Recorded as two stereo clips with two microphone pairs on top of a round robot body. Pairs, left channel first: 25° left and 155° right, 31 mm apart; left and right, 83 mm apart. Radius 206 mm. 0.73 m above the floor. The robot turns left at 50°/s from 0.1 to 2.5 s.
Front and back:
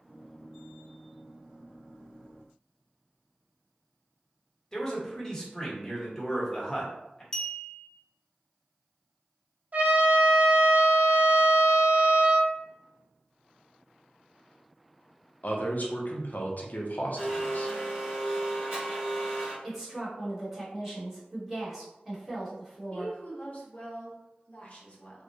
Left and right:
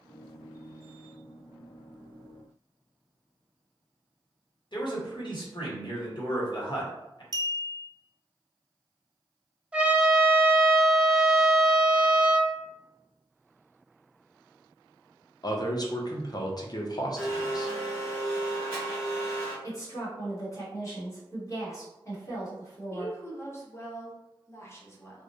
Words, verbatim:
There was a pretty spring near the door of the hut. Others were compelled to give hostages. It struck one of the technicians, who gasped and fell to the floor. He who loves well lashes well.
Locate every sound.
4.7 s a man speaking: 105° left, 1.2 m
7.3 s a clink: 45° right, 0.5 m
9.7 s a trumpet: 170° right, 0.7 m
15.4 s a man speaking: 60° left, 0.6 m
17.2 s a blender: 165° right, 0.8 m
19.6 s a woman speaking: 130° left, 1.6 m
22.9 s a woman speaking: 60° left, 1.0 m